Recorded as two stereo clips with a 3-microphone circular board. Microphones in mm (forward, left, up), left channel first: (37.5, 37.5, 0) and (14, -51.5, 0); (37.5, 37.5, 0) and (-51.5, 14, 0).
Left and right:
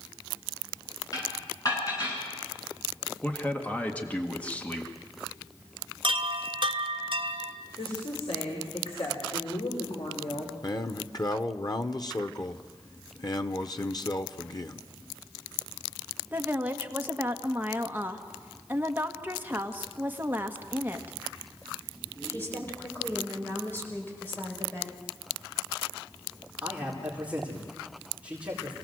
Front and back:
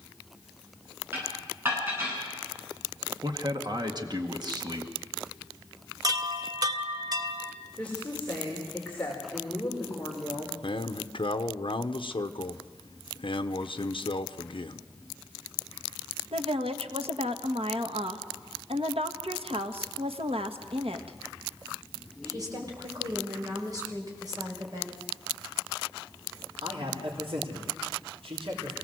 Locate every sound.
1.1 s dishes clattering: 130° left, 9.5 m
3.2 s a man speaking: 150° left, 2.0 m
6.0 s a chime: 120° right, 1.5 m
7.8 s a woman speaking: 90° left, 5 m
10.6 s a man speaking: 30° left, 0.9 m
16.3 s a woman speaking: 175° right, 1.6 m
22.2 s a woman speaking: 145° left, 5.5 m
26.6 s a man speaking: straight behind, 4.5 m